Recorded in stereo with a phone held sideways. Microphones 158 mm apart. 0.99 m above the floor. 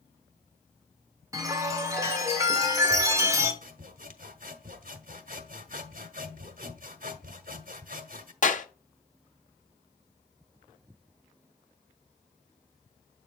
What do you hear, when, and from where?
1.3 s a chime: 20° right (ahead or behind), 1.7 m
3.6 s sawing: 60° right (ahead or behind), 1.0 m
8.4 s a clap: 55° left (ahead or behind), 0.7 m